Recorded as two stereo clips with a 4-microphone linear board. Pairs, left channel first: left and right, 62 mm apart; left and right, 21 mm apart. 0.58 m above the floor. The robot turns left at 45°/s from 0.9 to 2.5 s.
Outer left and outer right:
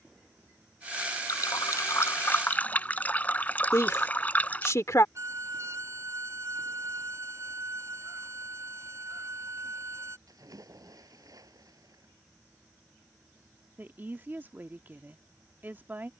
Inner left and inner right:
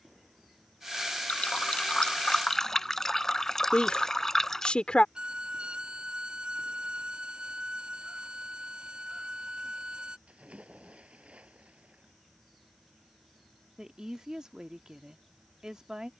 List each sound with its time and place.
1.3 s a running tap: 80° left; by 4.7 s 25° left
3.7 s a woman speaking: 55° left (ahead or behind)
5.2 s a violin: 50° right (ahead or behind)
10.3 s a splash: 70° right (ahead or behind)
13.8 s a woman speaking: 30° right (ahead or behind)